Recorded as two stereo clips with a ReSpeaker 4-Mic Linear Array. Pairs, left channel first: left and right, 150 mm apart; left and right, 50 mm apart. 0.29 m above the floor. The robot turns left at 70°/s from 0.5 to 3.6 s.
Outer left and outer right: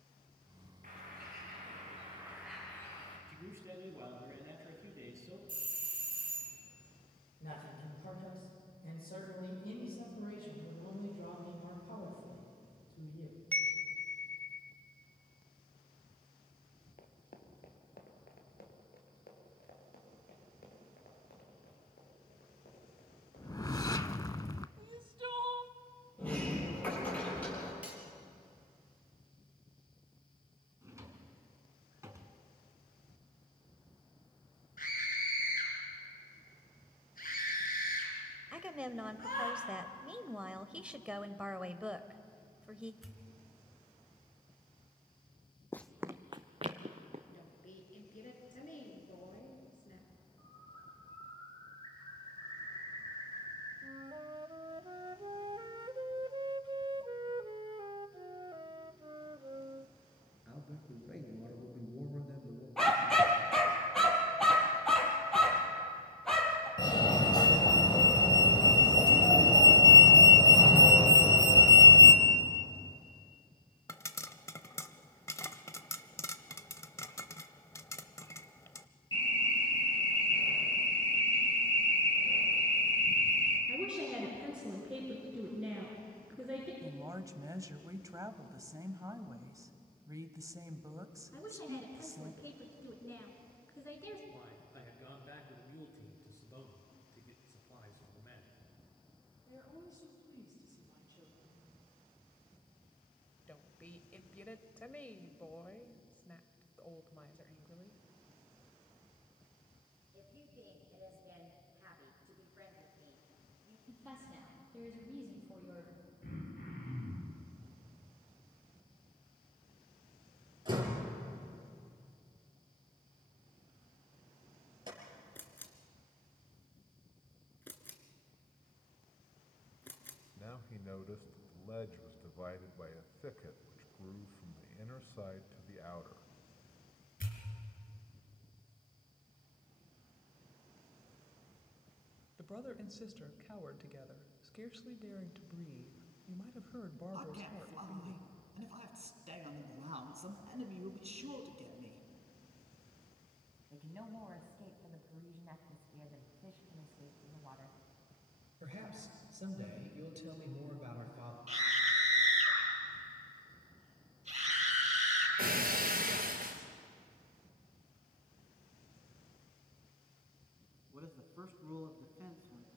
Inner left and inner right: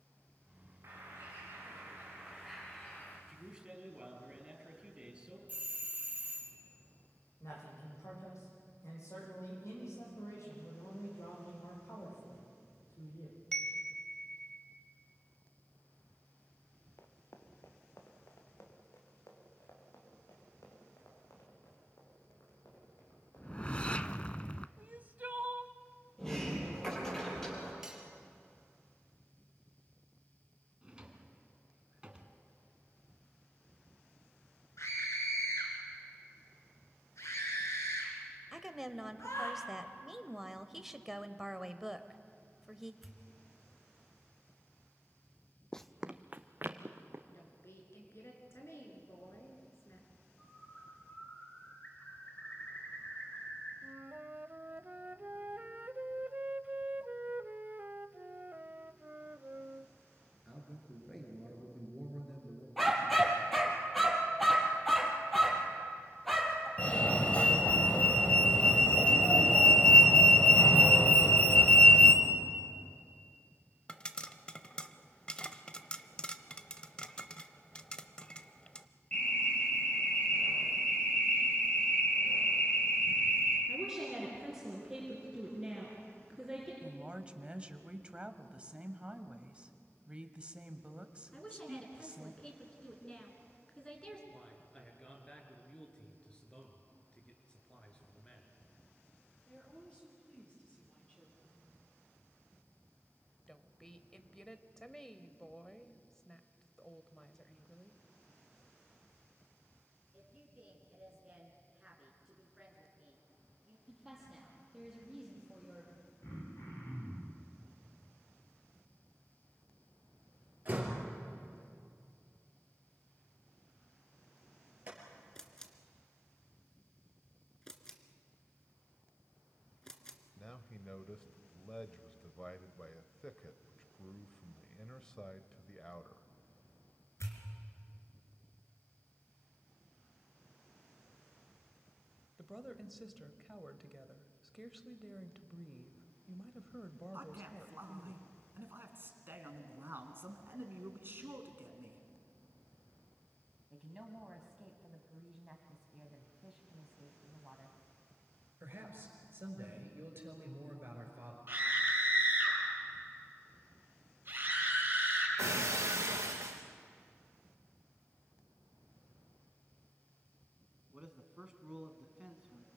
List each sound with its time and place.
0.8 s a bird: 60° right, 5.5 m; by 3.2 s 135° left, 5.5 m
3.3 s a man speaking: 5° left (ahead or behind), 5 m; by 5.4 s 20° right (ahead or behind), 5 m
5.5 s a doorbell: 35° right (ahead or behind), 2.5 m
7.4 s a man speaking: 80° left, 9.5 m
13.5 s a chime: 10° left (ahead or behind), 1.9 m
17.0 s running footsteps: 70° left (ahead or behind), 2 m; by 24.4 s 80° left, 12.5 m
23.4 s a whoosh: 25° left (ahead or behind), 0.5 m
24.8 s crying: 35° right (ahead or behind), 0.7 m
26.2 s a sliding door: 10° left (ahead or behind), 7 m
27.8 s cutlery clinking: 10° right (ahead or behind), 4 m
30.8 s a drawer: 20° right (ahead or behind), 2.0 m
34.8 s a scream: 75° left (ahead or behind), 3.5 m
38.5 s a woman speaking: 10° right (ahead or behind), 1.0 m
43.0 s a pop: centre (ahead or behind), 2.5 m
45.7 s running footsteps: 20° left (ahead or behind), 0.7 m; by 47.2 s 45° right (ahead or behind), 2.5 m
47.3 s a woman speaking: 60° left (ahead or behind), 4.5 m
50.4 s a bird: 35° left (ahead or behind), 6 m
53.8 s a flute: 35° right (ahead or behind), 0.5 m
60.5 s a man speaking: centre (ahead or behind), 5 m
62.8 s a dog barking: 5° left (ahead or behind), 3.5 m
66.8 s a fire alarm: 30° left (ahead or behind), 2.5 m
73.9 s a pop: 20° left (ahead or behind), 0.9 m
79.1 s an alarm: 30° left (ahead or behind), 8 m
83.7 s a woman speaking: 5° right (ahead or behind), 4.5 m
86.8 s a woman speaking: 25° right (ahead or behind), 1.5 m
91.3 s a woman speaking: 15° left (ahead or behind), 4.5 m
94.3 s a man speaking: 20° left (ahead or behind), 4 m
99.5 s a woman speaking: 25° left (ahead or behind), 7 m
103.5 s a woman speaking: 10° left (ahead or behind), 1.1 m
110.1 s a woman speaking: 20° right (ahead or behind), 4 m
113.9 s a woman speaking: 5° left (ahead or behind), 7.5 m
116.2 s throat clearing: 80° left, 8.5 m
120.7 s a door slam: 30° right (ahead or behind), 5 m
125.3 s a camera shutter: 15° left (ahead or behind), 1.7 m
130.4 s a man speaking: 15° left (ahead or behind), 0.9 m
137.2 s a pop: 75° left (ahead or behind), 4 m
142.4 s a woman speaking: centre (ahead or behind), 1.2 m
147.1 s a man speaking: 50° right (ahead or behind), 2.5 m
153.7 s a woman speaking: 15° right (ahead or behind), 1.6 m
158.6 s a man speaking: 50° right (ahead or behind), 6 m
161.5 s a scream: 50° right (ahead or behind), 7 m
165.4 s breaking glass: 75° right (ahead or behind), 2.5 m
170.9 s a man speaking: 15° right (ahead or behind), 2 m